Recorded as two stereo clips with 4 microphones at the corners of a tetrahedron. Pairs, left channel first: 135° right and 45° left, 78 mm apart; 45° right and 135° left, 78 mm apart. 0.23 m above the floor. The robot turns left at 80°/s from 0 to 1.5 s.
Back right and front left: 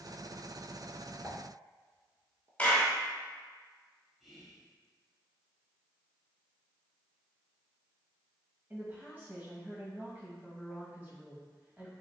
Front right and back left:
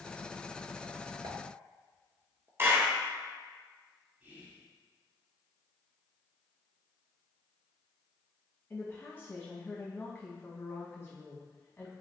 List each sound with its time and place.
1.2 s a pop: 110° left, 0.5 m; by 2.5 s 90° left, 0.5 m
2.6 s a clap: 160° left, 0.9 m
4.2 s whispering: 125° left, 1.2 m
8.7 s a woman speaking: straight ahead, 1.7 m